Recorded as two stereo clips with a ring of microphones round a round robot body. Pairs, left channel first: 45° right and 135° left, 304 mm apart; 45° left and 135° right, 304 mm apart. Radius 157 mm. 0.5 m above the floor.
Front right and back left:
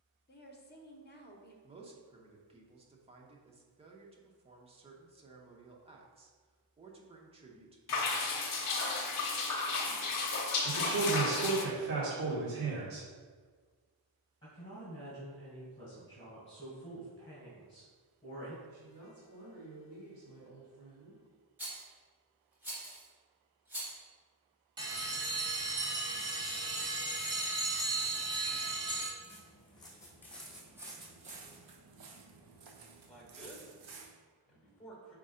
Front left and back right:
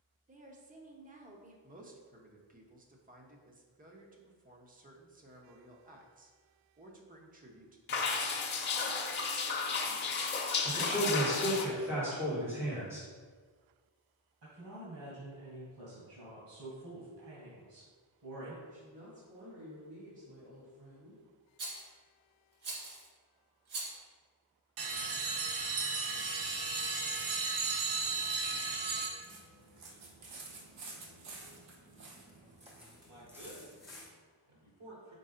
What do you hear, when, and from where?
0.3 s a woman speaking: 80° right, 1.0 m
1.6 s a man speaking: 170° right, 1.0 m
7.9 s dripping: 10° right, 0.8 m
10.7 s a man speaking: 145° left, 1.8 m
14.4 s a woman speaking: 115° right, 2.5 m
18.6 s a woman speaking: 165° left, 1.9 m
21.6 s a rattle: 140° right, 2 m
24.8 s a bell: 150° right, 1.1 m
29.2 s footsteps: 115° right, 1.9 m; by 34.1 s 135° left, 2 m
33.1 s a man speaking: 130° right, 2 m